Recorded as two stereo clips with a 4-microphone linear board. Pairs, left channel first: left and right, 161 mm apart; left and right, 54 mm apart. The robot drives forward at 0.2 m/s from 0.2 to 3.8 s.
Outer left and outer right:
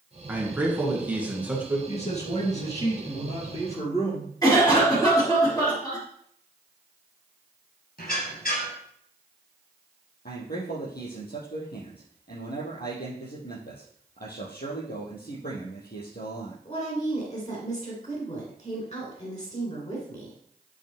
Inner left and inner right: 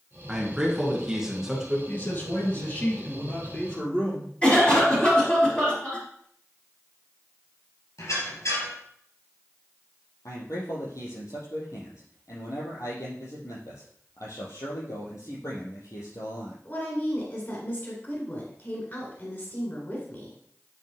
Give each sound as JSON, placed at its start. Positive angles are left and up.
{"t": 0.3, "sound": "a man speaking", "side_deg": -10, "distance_m": 1.9}
{"t": 1.9, "sound": "a man speaking", "side_deg": 40, "distance_m": 3.0}
{"t": 4.4, "sound": "a cough", "side_deg": 25, "distance_m": 4.0}
{"t": 8.0, "sound": "a squeak", "side_deg": 70, "distance_m": 2.5}
{"t": 10.2, "sound": "a man speaking", "side_deg": 75, "distance_m": 4.0}
{"t": 16.6, "sound": "a woman speaking", "side_deg": 45, "distance_m": 2.0}